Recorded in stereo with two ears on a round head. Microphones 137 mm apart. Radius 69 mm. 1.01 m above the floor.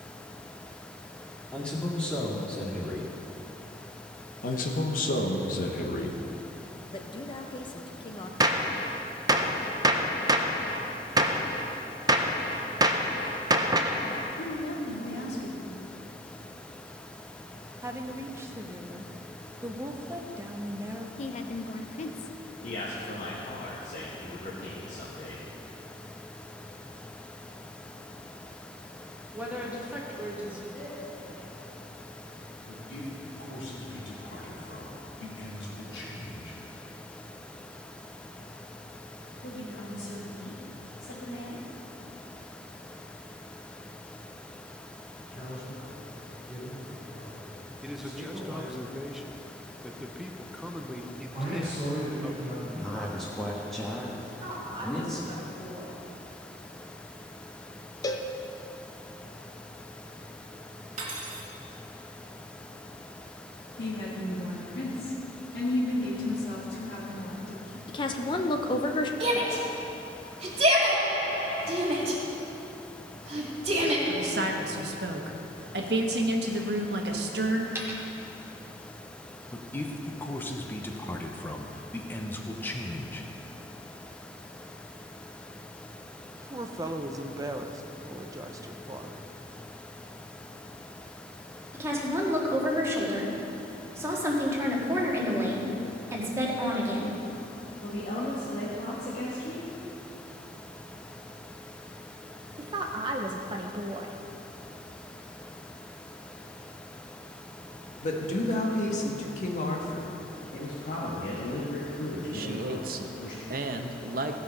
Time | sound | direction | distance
1.5 | a man speaking | 5° left (ahead or behind) | 2 m
4.4 | a man speaking | 55° left (ahead or behind) | 1.1 m
6.9 | a woman speaking | 30° left (ahead or behind) | 0.8 m
8.4 | a gunshot | 25° right (ahead or behind) | 0.6 m
14.4 | a woman speaking | 75° left (ahead or behind) | 2 m
17.8 | a woman speaking | 15° right (ahead or behind) | 0.9 m
21.2 | a woman speaking | 45° left (ahead or behind) | 0.6 m
22.6 | a man speaking | 50° left (ahead or behind) | 1.5 m
29.3 | a woman speaking | 10° right (ahead or behind) | 1.5 m
30.7 | a woman speaking | 10° left (ahead or behind) | 3 m
32.7 | a man speaking | 80° left | 3 m
39.4 | a woman speaking | 75° left (ahead or behind) | 2.5 m
45.2 | a man speaking | 5° right (ahead or behind) | 3 m
47.8 | a man speaking | centre (ahead or behind) | 0.6 m
51.3 | a man speaking | 10° right (ahead or behind) | 4 m
52.6 | a woman speaking | 5° left (ahead or behind) | 1.2 m
54.2 | a woman speaking | 25° right (ahead or behind) | 3.5 m
58.0 | a cowbell | 20° left (ahead or behind) | 0.6 m
61.0 | cutlery clinking | 50° right (ahead or behind) | 2.5 m
63.8 | a woman speaking | 65° left (ahead or behind) | 2 m
67.9 | a woman speaking | 30° left (ahead or behind) | 0.7 m
69.2 | a shout | 40° right (ahead or behind) | 2.5 m
74.1 | a woman speaking | 70° right (ahead or behind) | 1.2 m
77.8 | a dropped coin | 15° right (ahead or behind) | 1.5 m
79.5 | a man speaking | 10° left (ahead or behind) | 0.8 m
86.3 | a woman speaking | 20° right (ahead or behind) | 0.6 m
91.7 | a woman speaking | 15° right (ahead or behind) | 1.7 m
97.8 | a woman speaking | 50° left (ahead or behind) | 1.8 m
102.6 | a woman speaking | 30° right (ahead or behind) | 0.6 m
108.0 | a woman speaking | 45° left (ahead or behind) | 1.4 m
110.5 | a man speaking | 55° left (ahead or behind) | 1.6 m
112.3 | a man speaking | 60° right (ahead or behind) | 0.8 m